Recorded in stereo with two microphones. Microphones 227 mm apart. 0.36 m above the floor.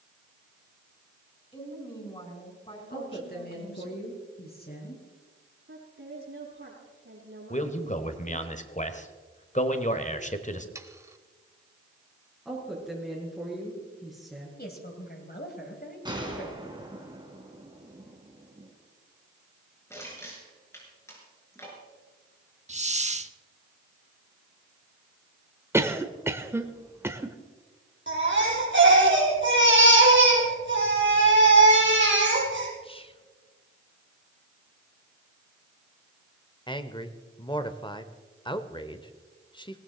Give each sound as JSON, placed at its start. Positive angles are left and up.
{"t": 1.5, "sound": "a woman speaking", "side_deg": 25, "distance_m": 4.0}
{"t": 2.9, "sound": "a woman speaking", "side_deg": 45, "distance_m": 4.5}
{"t": 5.7, "sound": "a woman speaking", "side_deg": -65, "distance_m": 6.0}
{"t": 7.5, "sound": "a man speaking", "side_deg": 35, "distance_m": 1.3}
{"t": 10.8, "sound": "sawing", "side_deg": -10, "distance_m": 1.0}
{"t": 12.4, "sound": "a woman speaking", "side_deg": 0, "distance_m": 5.5}
{"t": 14.6, "sound": "a woman speaking", "side_deg": 45, "distance_m": 2.0}
{"t": 16.1, "sound": "a gunshot", "side_deg": -20, "distance_m": 2.5}
{"t": 19.9, "sound": "crushing", "side_deg": 10, "distance_m": 6.0}
{"t": 22.7, "sound": "a hiss", "side_deg": -30, "distance_m": 0.7}
{"t": 25.7, "sound": "a cough", "side_deg": -10, "distance_m": 0.8}
{"t": 28.1, "sound": "a baby crying", "side_deg": -55, "distance_m": 5.0}
{"t": 32.8, "sound": "whispering", "side_deg": 25, "distance_m": 1.0}
{"t": 36.7, "sound": "a man speaking", "side_deg": 20, "distance_m": 0.9}